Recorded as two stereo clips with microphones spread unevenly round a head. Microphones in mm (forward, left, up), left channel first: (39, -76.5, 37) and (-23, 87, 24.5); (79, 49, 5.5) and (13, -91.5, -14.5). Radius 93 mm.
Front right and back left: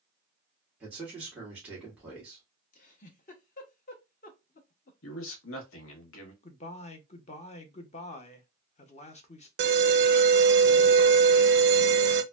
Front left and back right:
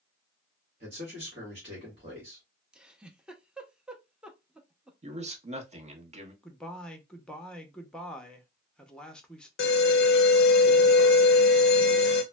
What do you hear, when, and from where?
0.8 s a man speaking: 170° right, 1.3 m
2.7 s a giggle: 30° right, 0.7 m
5.0 s a man speaking: 70° right, 1.0 m
6.4 s a man speaking: 25° right, 0.8 m
9.6 s an alarm: 105° left, 0.5 m